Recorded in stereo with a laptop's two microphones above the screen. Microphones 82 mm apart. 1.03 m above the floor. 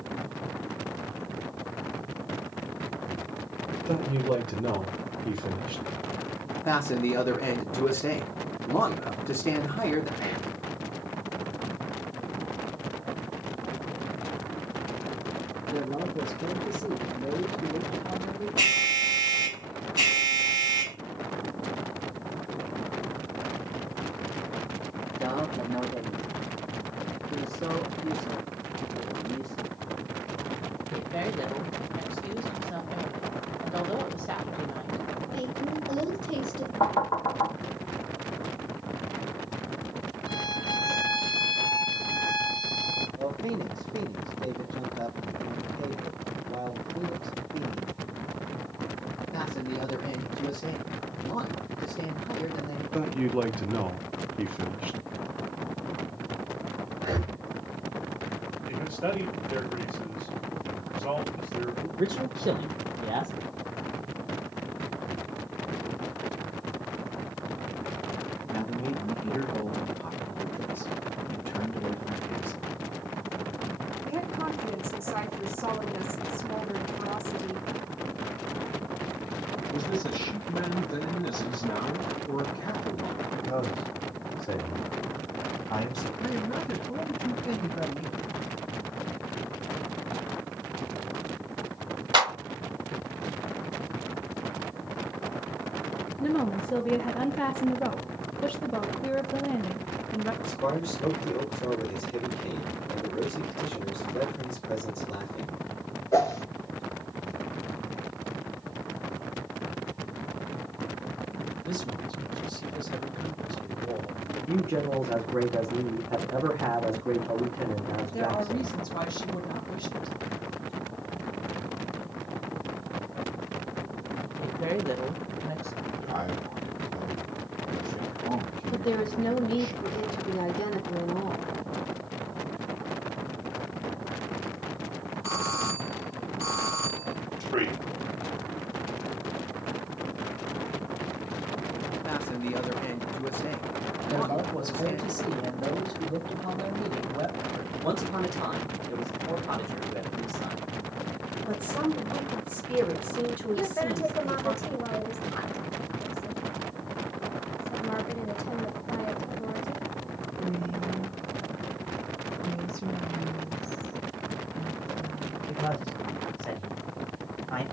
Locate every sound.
3.9 s a man speaking: 70° right (ahead or behind), 1.0 m
6.7 s a man speaking: 30° left (ahead or behind), 0.8 m
10.2 s whispering: 60° left (ahead or behind), 1.0 m
15.7 s a man speaking: 55° right (ahead or behind), 1.4 m
18.6 s an alarm: 55° right (ahead or behind), 2 m
25.1 s a man speaking: 45° right (ahead or behind), 1.4 m
30.9 s a woman speaking: 25° right (ahead or behind), 1.7 m
35.3 s a woman speaking: 60° right (ahead or behind), 1.7 m
36.8 s knocking: 65° left (ahead or behind), 0.7 m
40.3 s a violin: 65° left (ahead or behind), 0.6 m
43.2 s a man speaking: 55° right (ahead or behind), 0.6 m
49.3 s a man speaking: 45° left (ahead or behind), 0.8 m
52.9 s a man speaking: 15° right (ahead or behind), 0.8 m
57.0 s breathing: 50° right (ahead or behind), 0.7 m
58.7 s a man speaking: 30° right (ahead or behind), 1.9 m
62.0 s a man speaking: 60° right (ahead or behind), 0.5 m
68.5 s a man speaking: 25° left (ahead or behind), 0.8 m
74.0 s a woman speaking: 30° right (ahead or behind), 0.9 m
79.7 s a man speaking: 65° left (ahead or behind), 1.0 m
83.3 s a man speaking: 50° left (ahead or behind), 1.3 m
86.2 s a man speaking: 20° left (ahead or behind), 1.8 m
92.1 s a clap: 65° right (ahead or behind), 1.7 m
96.2 s a woman speaking: 15° left (ahead or behind), 0.6 m
100.4 s a man speaking: 25° left (ahead or behind), 1.6 m
106.1 s a whoosh: 40° left (ahead or behind), 1.1 m
111.6 s a man speaking: 60° right (ahead or behind), 1.7 m
114.5 s a man speaking: 35° right (ahead or behind), 0.7 m
118.1 s a woman speaking: 65° left (ahead or behind), 1.1 m
124.4 s a woman speaking: 35° right (ahead or behind), 0.7 m
125.8 s a man speaking: 60° right (ahead or behind), 1.5 m
128.7 s a woman speaking: 70° left (ahead or behind), 1.1 m
135.2 s a doorbell: 35° right (ahead or behind), 1.1 m
137.4 s a man speaking: 55° right (ahead or behind), 1.5 m
142.1 s a man speaking: 25° left (ahead or behind), 0.5 m
144.1 s a man speaking: 60° right (ahead or behind), 1.7 m
147.8 s a man speaking: 50° right (ahead or behind), 1.1 m
151.5 s a woman speaking: 20° right (ahead or behind), 1.0 m
153.5 s a woman speaking: 30° left (ahead or behind), 0.6 m
160.4 s a woman speaking: 40° right (ahead or behind), 0.9 m
165.5 s a man speaking: 20° left (ahead or behind), 1.5 m